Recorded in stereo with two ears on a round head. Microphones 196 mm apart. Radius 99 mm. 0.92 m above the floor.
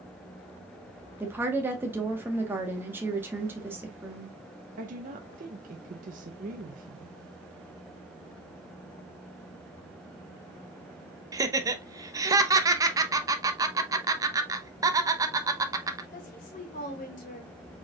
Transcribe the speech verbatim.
They parted at the door from the garden, and she returned to the sick room. I do not think you could disagree with me. Does he sleep all winter?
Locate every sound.
1.2 s a woman speaking: 10° right (ahead or behind), 1.0 m
4.8 s a woman speaking: 40° right (ahead or behind), 0.6 m
11.3 s laughter: 15° right (ahead or behind), 0.8 m
16.1 s a woman speaking: 40° left (ahead or behind), 2.5 m